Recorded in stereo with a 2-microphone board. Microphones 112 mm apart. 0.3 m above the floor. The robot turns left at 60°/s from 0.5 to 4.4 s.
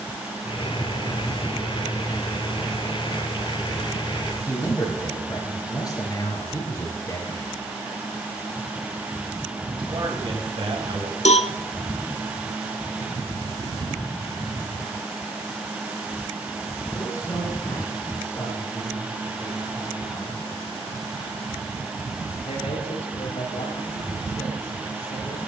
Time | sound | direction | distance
4.5 | a man speaking | 35° left (ahead or behind) | 4.5 m
9.7 | a man speaking | 50° right (ahead or behind) | 2 m
11.2 | a cowbell | 75° left (ahead or behind) | 0.7 m
16.9 | a man speaking | 35° left (ahead or behind) | 8.5 m
22.4 | a man speaking | 80° left | 6 m